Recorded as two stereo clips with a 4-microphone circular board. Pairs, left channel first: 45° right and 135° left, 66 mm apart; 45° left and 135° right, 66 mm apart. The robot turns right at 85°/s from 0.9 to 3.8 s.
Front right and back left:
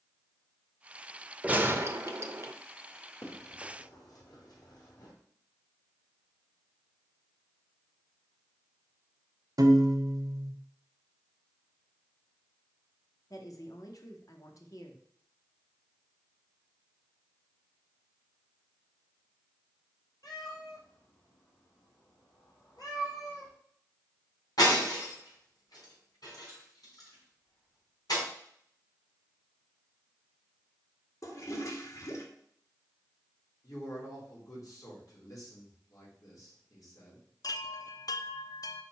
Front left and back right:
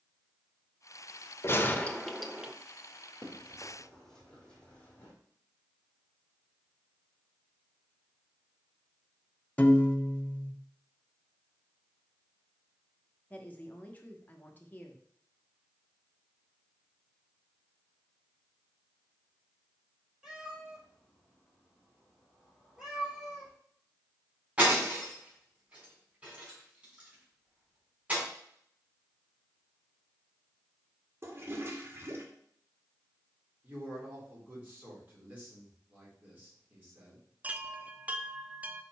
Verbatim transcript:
That is the only truth I want to hear. You are an awful good sort to listen like this, he said.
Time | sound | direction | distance
1.4 | a gunshot | 75° left | 0.7 m
3.2 | running footsteps | 100° right | 3 m
9.6 | a piano | 115° left | 0.7 m
13.3 | a woman speaking | 20° right | 1.2 m
20.2 | a cat meowing | 60° right | 3 m
24.6 | breaking glass | 65° right | 3.5 m
31.2 | a toilet flushing | 80° right | 1.2 m
33.6 | a man speaking | 75° right | 3 m
37.4 | a chime | 65° right | 0.6 m